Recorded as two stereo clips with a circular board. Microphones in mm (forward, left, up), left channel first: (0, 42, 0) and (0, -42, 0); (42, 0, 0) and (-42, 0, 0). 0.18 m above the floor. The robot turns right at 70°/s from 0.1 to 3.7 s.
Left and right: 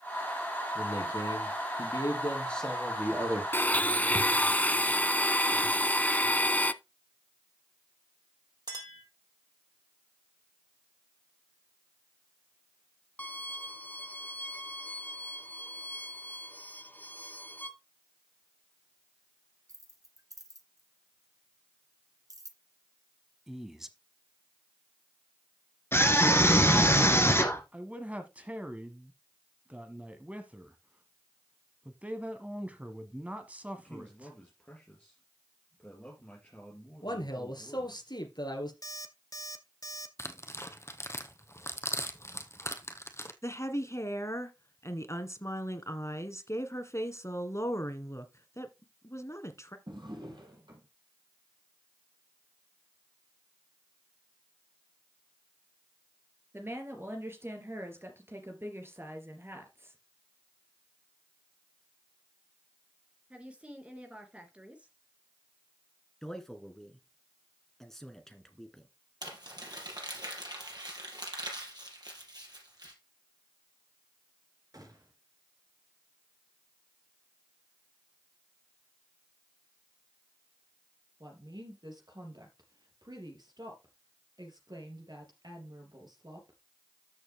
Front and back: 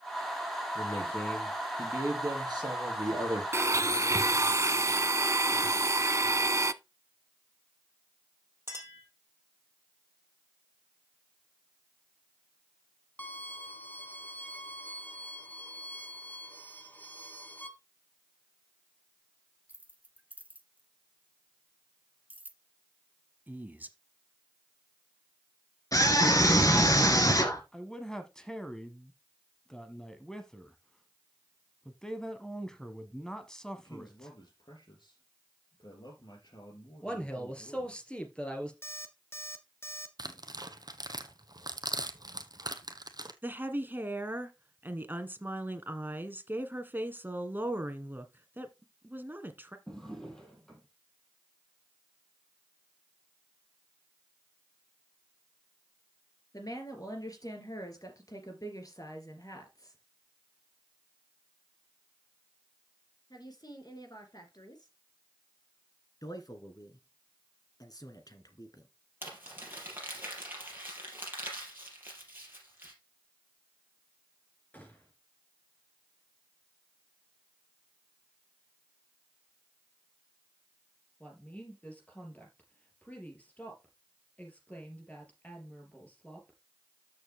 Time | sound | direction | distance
0.8 | a man speaking | 40° left | 3.5 m
3.5 | a blender | 140° left | 0.5 m
8.7 | a clink | 125° right | 4 m
13.2 | a violin | 45° left | 1.8 m
19.7 | keys jangling | 120° right | 1.7 m
23.5 | a man speaking | 165° right | 1.1 m
25.9 | a scream | 35° left | 2.5 m
27.7 | a man speaking | 65° right | 1.1 m
33.8 | a man speaking | 20° left | 3.5 m
37.0 | a man speaking | 75° left | 3 m
38.8 | an alarm clock | 55° left | 1.3 m
40.2 | tearing paper | 145° left | 1.1 m
43.4 | a woman speaking | 125° left | 1.5 m
49.9 | a drawer | 85° right | 3.5 m
56.5 | a woman speaking | 35° right | 3 m
63.3 | a woman speaking | 20° right | 3 m
66.2 | a man speaking | 5° left | 1.8 m
69.2 | crumpling | 115° right | 4 m
74.7 | a gunshot | 65° right | 3 m
81.2 | a woman speaking | 70° right | 3.5 m